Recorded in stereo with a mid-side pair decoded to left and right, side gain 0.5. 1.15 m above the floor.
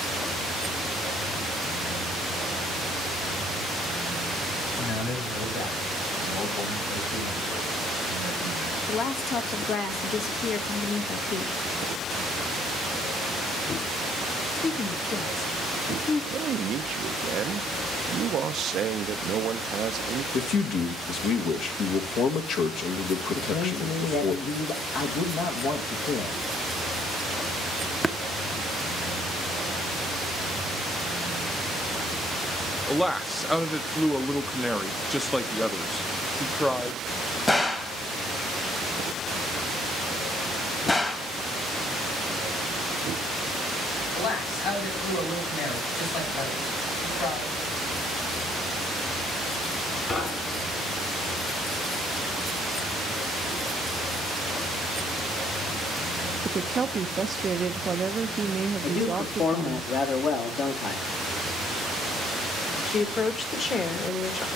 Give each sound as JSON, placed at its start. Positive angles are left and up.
{"t": 4.8, "sound": "a man speaking", "azimuth_deg": 60, "distance_m": 7.5}
{"t": 8.9, "sound": "a woman speaking", "azimuth_deg": 65, "distance_m": 1.3}
{"t": 14.6, "sound": "a woman speaking", "azimuth_deg": 40, "distance_m": 1.1}
{"t": 16.3, "sound": "a man speaking", "azimuth_deg": -60, "distance_m": 0.6}
{"t": 20.3, "sound": "a man speaking", "azimuth_deg": 70, "distance_m": 1.4}
{"t": 23.3, "sound": "a man speaking", "azimuth_deg": 70, "distance_m": 1.3}
{"t": 28.0, "sound": "tapping", "azimuth_deg": -5, "distance_m": 0.7}
{"t": 32.9, "sound": "a man speaking", "azimuth_deg": 5, "distance_m": 0.7}
{"t": 37.5, "sound": "a gunshot", "azimuth_deg": 20, "distance_m": 1.4}
{"t": 44.1, "sound": "a man speaking", "azimuth_deg": 70, "distance_m": 7.0}
{"t": 50.1, "sound": "knocking", "azimuth_deg": 35, "distance_m": 2.0}
{"t": 56.5, "sound": "a woman speaking", "azimuth_deg": -35, "distance_m": 0.6}
{"t": 58.8, "sound": "a man speaking", "azimuth_deg": 60, "distance_m": 1.8}
{"t": 62.9, "sound": "a woman speaking", "azimuth_deg": 40, "distance_m": 1.6}